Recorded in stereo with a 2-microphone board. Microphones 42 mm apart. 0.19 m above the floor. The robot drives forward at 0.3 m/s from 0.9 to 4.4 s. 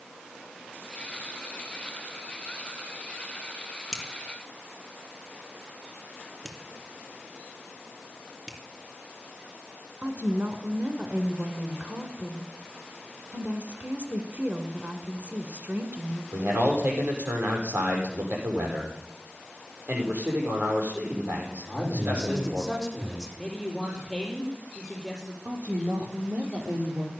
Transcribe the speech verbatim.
I do not remember anyone named Carson, and I scarcely feel that I can see a stranger. We had all taken a turn outside to look at the weather, and we're sitting on our sleeping bags. I'm just as sustenance. Maybe you want Katie? She suggested. I do not remember anyone.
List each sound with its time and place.
3.9 s a finger snap: 10° right (ahead or behind), 2.5 m
10.0 s a woman speaking: 45° right (ahead or behind), 1.8 m
16.3 s a man speaking: 55° right (ahead or behind), 6.5 m
21.7 s a man speaking: 10° right (ahead or behind), 9.5 m
23.4 s a man speaking: 5° left (ahead or behind), 4.5 m
25.4 s a woman speaking: 50° right (ahead or behind), 5 m